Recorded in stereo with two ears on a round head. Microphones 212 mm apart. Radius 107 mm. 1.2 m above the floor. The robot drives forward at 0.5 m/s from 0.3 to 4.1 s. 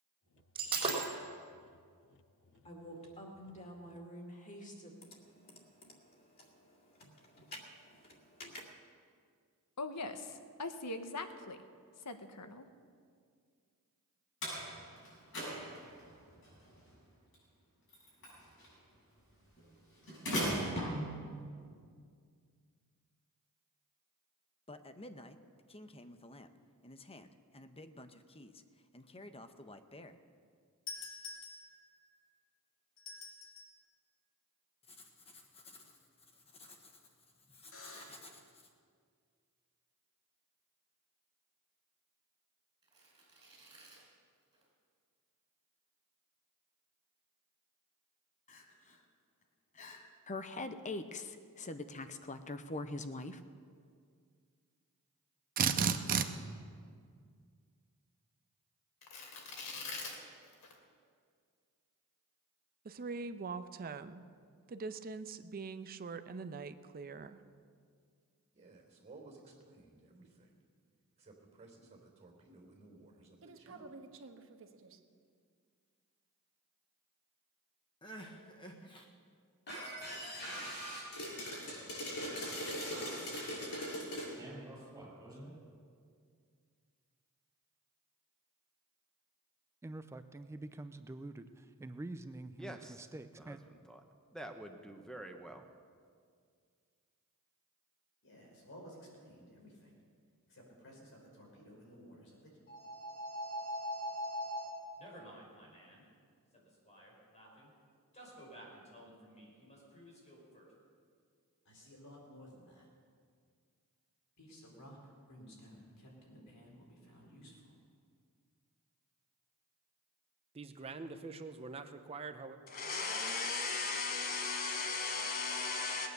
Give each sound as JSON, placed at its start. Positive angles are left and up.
{"t": 0.6, "sound": "breaking glass", "side_deg": -25, "distance_m": 4.0}
{"t": 2.6, "sound": "a woman speaking", "side_deg": 25, "distance_m": 2.5}
{"t": 5.0, "sound": "typing on a keyboard", "side_deg": 40, "distance_m": 2.0}
{"t": 9.8, "sound": "a woman speaking", "side_deg": 70, "distance_m": 1.1}
{"t": 14.4, "sound": "a door slam", "side_deg": 55, "distance_m": 7.5}
{"t": 20.8, "sound": "a snare drum", "side_deg": 30, "distance_m": 6.5}
{"t": 24.7, "sound": "a man speaking", "side_deg": 25, "distance_m": 0.8}
{"t": 30.9, "sound": "a doorbell", "side_deg": 60, "distance_m": 3.0}
{"t": 34.8, "sound": "writing", "side_deg": 25, "distance_m": 1.3}
{"t": 37.7, "sound": "a buzzer", "side_deg": 60, "distance_m": 2.5}
{"t": 42.8, "sound": "tearing paper", "side_deg": -20, "distance_m": 6.0}
{"t": 48.5, "sound": "crying", "side_deg": 35, "distance_m": 1.6}
{"t": 50.3, "sound": "a woman speaking", "side_deg": 30, "distance_m": 0.7}
{"t": 55.6, "sound": "a drill", "side_deg": -35, "distance_m": 0.7}
{"t": 59.0, "sound": "tearing paper", "side_deg": 75, "distance_m": 2.5}
{"t": 62.9, "sound": "a woman speaking", "side_deg": -40, "distance_m": 0.7}
{"t": 68.5, "sound": "a man speaking", "side_deg": -30, "distance_m": 3.5}
{"t": 73.4, "sound": "a woman speaking", "side_deg": -60, "distance_m": 1.3}
{"t": 78.0, "sound": "crying", "side_deg": 20, "distance_m": 1.4}
{"t": 79.7, "sound": "breaking glass", "side_deg": 50, "distance_m": 5.5}
{"t": 81.1, "sound": "a pop", "side_deg": 70, "distance_m": 7.0}
{"t": 84.4, "sound": "a man speaking", "side_deg": -15, "distance_m": 7.5}
{"t": 89.8, "sound": "a man speaking", "side_deg": -10, "distance_m": 0.5}
{"t": 92.6, "sound": "a man speaking", "side_deg": 0, "distance_m": 0.9}
{"t": 98.2, "sound": "a man speaking", "side_deg": 60, "distance_m": 5.0}
{"t": 102.7, "sound": "a phone ringing", "side_deg": 40, "distance_m": 8.0}
{"t": 105.0, "sound": "a man speaking", "side_deg": 30, "distance_m": 5.5}
{"t": 111.7, "sound": "a man speaking", "side_deg": 70, "distance_m": 4.0}
{"t": 114.4, "sound": "a man speaking", "side_deg": 85, "distance_m": 4.5}
{"t": 120.5, "sound": "a man speaking", "side_deg": -25, "distance_m": 0.8}
{"t": 122.7, "sound": "a blender", "side_deg": 40, "distance_m": 1.5}